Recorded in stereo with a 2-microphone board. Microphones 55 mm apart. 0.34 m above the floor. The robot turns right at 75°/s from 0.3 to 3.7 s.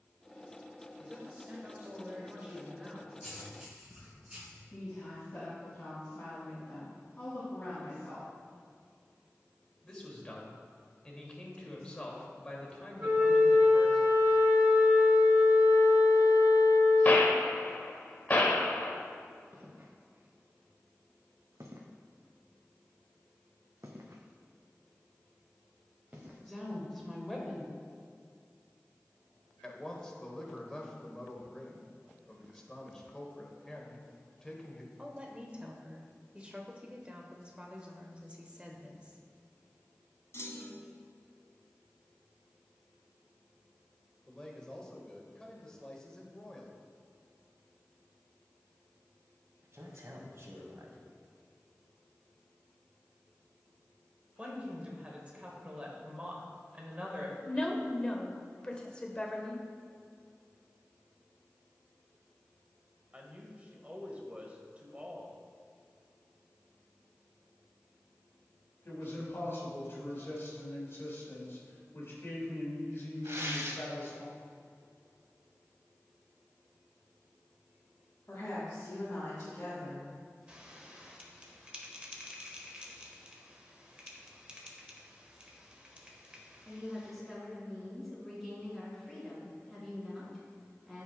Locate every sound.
1.0 s a man speaking: 170° right, 1.5 m; by 3.1 s 10° right, 1.5 m
3.2 s writing: 20° left (ahead or behind), 2 m; by 4.6 s 15° right (ahead or behind), 2 m
4.7 s a woman speaking: 40° left (ahead or behind), 2.5 m
9.8 s a man speaking: 20° left (ahead or behind), 1.5 m
13.0 s a flute: 45° right (ahead or behind), 3 m
17.1 s a gunshot: 35° left (ahead or behind), 0.9 m
19.5 s footsteps: 40° right (ahead or behind), 2 m; by 26.4 s 30° right (ahead or behind), 2 m
26.5 s a woman speaking: centre (ahead or behind), 1.3 m
29.6 s a man speaking: 10° left (ahead or behind), 1.2 m
35.0 s a woman speaking: 20° right (ahead or behind), 0.8 m
40.3 s a clunk: 55° left (ahead or behind), 1.1 m
44.3 s a man speaking: 15° left (ahead or behind), 1.2 m
49.6 s a man speaking: 60° right (ahead or behind), 1.7 m
54.4 s a woman speaking: 25° right (ahead or behind), 1.2 m
57.4 s a woman speaking: 20° left (ahead or behind), 0.9 m
63.1 s a man speaking: 25° right (ahead or behind), 1.2 m
68.8 s a man speaking: 50° left (ahead or behind), 2.5 m
73.2 s tearing paper: 60° right (ahead or behind), 1.1 m
78.3 s a woman speaking: 35° left (ahead or behind), 2.5 m
80.5 s a bell: 20° right (ahead or behind), 1.1 m
86.7 s a woman speaking: centre (ahead or behind), 3 m